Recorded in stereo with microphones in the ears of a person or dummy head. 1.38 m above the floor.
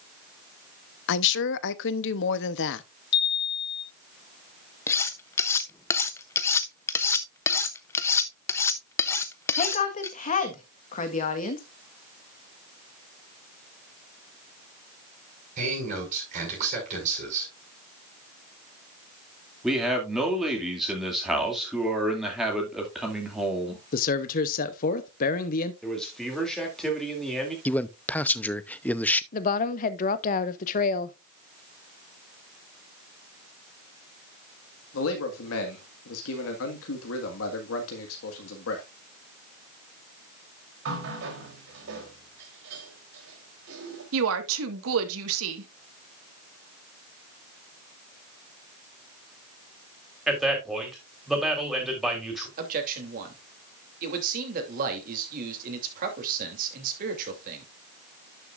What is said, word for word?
I'm sure I couldn't do more than that. Take off his head, cried the audience. Paying notes and acceptances. We have no ladies in this house who are in the habit of coming home. The servitors set forth, bearing the inn. There was feverish activity in the inn. He went passenger in the ship. The bottom had dropped out of the trail. The labor of the men was given an uncouth rhythm by their grunting expulsions of breath. You are too good, you see. At that point, the battle ended by mutual. Objection one. It would seem that light is used in its proper sense in spiritual thing.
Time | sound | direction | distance
1.1 | a woman speaking | 65° left (ahead or behind) | 0.8 m
3.1 | a chime | 60° left (ahead or behind) | 2.5 m
4.9 | cutlery clinking | 15° left (ahead or behind) | 0.5 m
9.6 | a woman speaking | 40° left (ahead or behind) | 1.5 m
15.6 | a man speaking | 40° right (ahead or behind) | 6 m
19.6 | a man speaking | 5° right (ahead or behind) | 2.5 m
23.9 | a man speaking | 45° left (ahead or behind) | 0.8 m
25.8 | a man speaking | centre (ahead or behind) | 2.5 m
27.6 | a man speaking | 10° left (ahead or behind) | 0.6 m
29.3 | a woman speaking | 45° left (ahead or behind) | 0.8 m
34.9 | a man speaking | 80° left | 1.7 m
40.9 | a running tap | 65° right (ahead or behind) | 4 m
44.1 | a woman speaking | 80° right | 1.6 m
50.3 | a man speaking | centre (ahead or behind) | 3.5 m
52.6 | a man speaking | 50° right (ahead or behind) | 3 m